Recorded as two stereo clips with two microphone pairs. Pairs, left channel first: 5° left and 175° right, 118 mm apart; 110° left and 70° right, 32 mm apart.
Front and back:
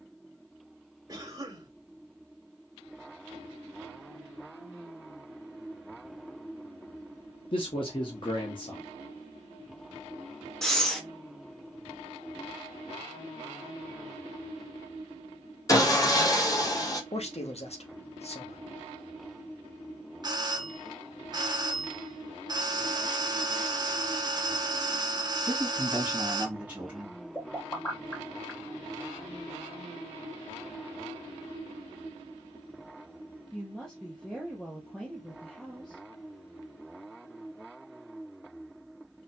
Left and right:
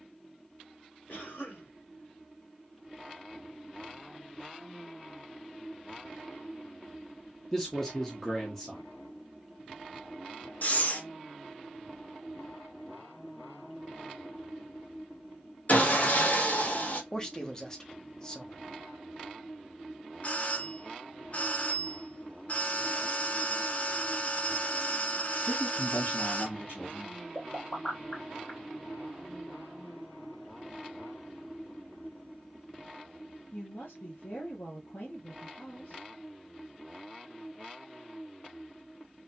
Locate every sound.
1.1 s a cough: 125° left, 1.6 m
7.5 s a man speaking: 30° left, 0.7 m
10.6 s breathing: 90° left, 0.7 m
15.7 s sawing: 70° left, 0.8 m
17.1 s a man speaking: 35° left, 0.8 m
20.2 s a doorbell: 140° left, 0.6 m
25.5 s a man speaking: 110° left, 2.5 m
27.3 s a pop: 75° left, 2.5 m
33.5 s a woman speaking: 95° left, 1.0 m